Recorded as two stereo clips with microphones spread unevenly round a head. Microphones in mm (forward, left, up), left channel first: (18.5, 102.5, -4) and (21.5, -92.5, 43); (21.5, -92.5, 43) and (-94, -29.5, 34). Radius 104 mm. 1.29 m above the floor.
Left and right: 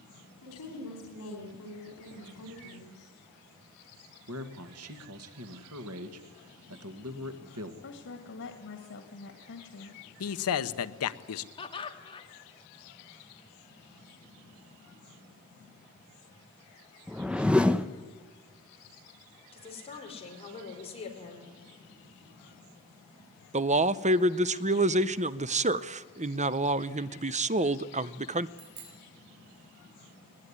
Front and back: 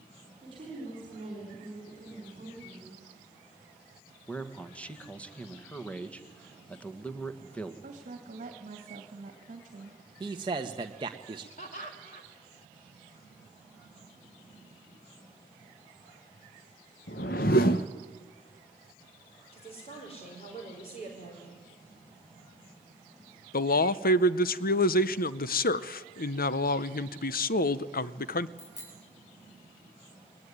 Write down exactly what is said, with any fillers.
Whereupon she calls him in her rage a deliberate villain. How should I collect myself in that country? He says that that is... It's astonishing how little we see of him. The law favored this realization of the serf in not allowing him to be sold out of the country.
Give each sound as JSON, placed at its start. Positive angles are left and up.
{"t": 0.4, "sound": "a woman speaking", "azimuth_deg": 90, "distance_m": 4.0}
{"t": 4.3, "sound": "a man speaking", "azimuth_deg": -110, "distance_m": 1.7}
{"t": 7.8, "sound": "a woman speaking", "azimuth_deg": 105, "distance_m": 2.5}
{"t": 10.2, "sound": "a man speaking", "azimuth_deg": 85, "distance_m": 1.0}
{"t": 11.6, "sound": "laughter", "azimuth_deg": 25, "distance_m": 2.0}
{"t": 17.1, "sound": "a whoosh", "azimuth_deg": -10, "distance_m": 0.7}
{"t": 19.5, "sound": "a woman speaking", "azimuth_deg": 30, "distance_m": 5.0}
{"t": 23.5, "sound": "a man speaking", "azimuth_deg": -30, "distance_m": 0.6}
{"t": 28.6, "sound": "a bicycle bell", "azimuth_deg": -55, "distance_m": 5.5}